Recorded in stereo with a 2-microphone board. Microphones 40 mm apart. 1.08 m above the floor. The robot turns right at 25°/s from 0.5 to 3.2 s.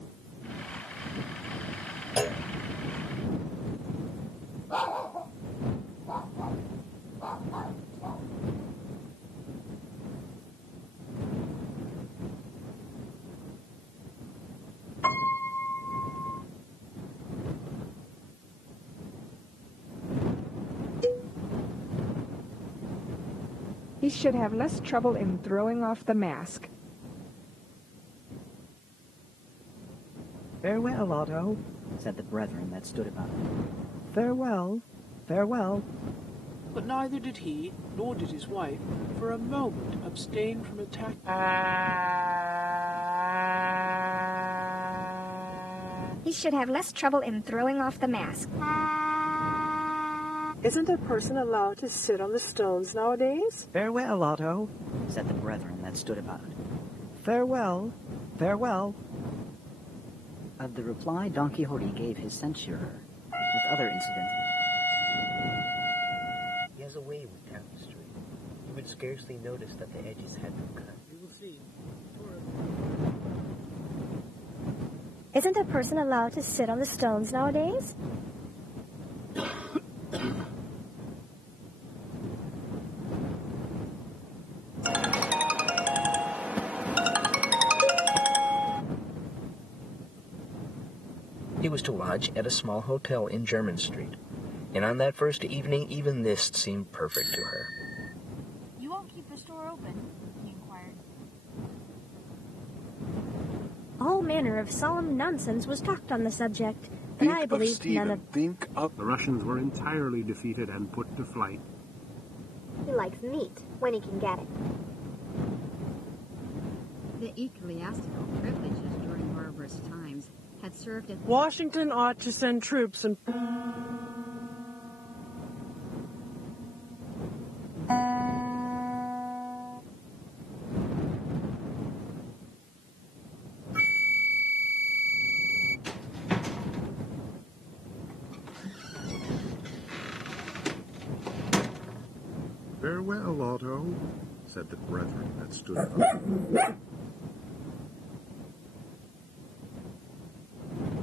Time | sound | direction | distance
2.2 | a clunk | 15° right (ahead or behind) | ?
4.7 | a dog barking | 30° left (ahead or behind) | ?
15.0 | a piano | 80° left | ?
21.0 | a cowbell | 70° right (ahead or behind) | ?
24.0 | a woman speaking | 20° left (ahead or behind) | ?
30.6 | a man speaking | 45° left (ahead or behind) | ?
36.8 | a woman speaking | 5° left (ahead or behind) | ?
41.3 | a trumpet | 50° right (ahead or behind) | ?
46.2 | a woman speaking | 15° right (ahead or behind) | ?
48.6 | a trumpet | 15° left (ahead or behind) | ?
50.6 | a woman speaking | 80° left | ?
53.7 | a man speaking | 30° right (ahead or behind) | ?
60.6 | a man speaking | 45° left (ahead or behind) | ?
63.3 | a trumpet | 70° left (ahead or behind) | ?
66.8 | a man speaking | 45° right (ahead or behind) | ?
71.1 | a man speaking | 75° left (ahead or behind) | ?
75.3 | a woman speaking | 60° right (ahead or behind) | ?
79.3 | a cough | 35° right (ahead or behind) | ?
84.8 | a ringtone | 40° right (ahead or behind) | ?
87.8 | a cowbell | 85° left | ?
91.6 | a man speaking | 25° left (ahead or behind) | ?
97.1 | a bicycle bell | 5° right (ahead or behind) | ?
98.8 | a woman speaking | 50° right (ahead or behind) | ?
104.0 | a woman speaking | 65° left (ahead or behind) | ?
107.2 | a man speaking | 45° right (ahead or behind) | ?
109.0 | a man speaking | 80° right | ?
112.9 | a woman speaking | 35° left (ahead or behind) | ?
117.2 | a woman speaking | 25° left (ahead or behind) | ?
121.3 | a woman speaking | 70° right (ahead or behind) | ?
123.3 | a piano | 70° right (ahead or behind) | ?
127.9 | a guitar | 45° right (ahead or behind) | ?
133.8 | a flute | 60° right (ahead or behind) | ?
135.9 | a rattle | 10° right (ahead or behind) | ?
142.8 | a man speaking | 50° right (ahead or behind) | ?
145.8 | a dog barking | 70° right (ahead or behind) | ?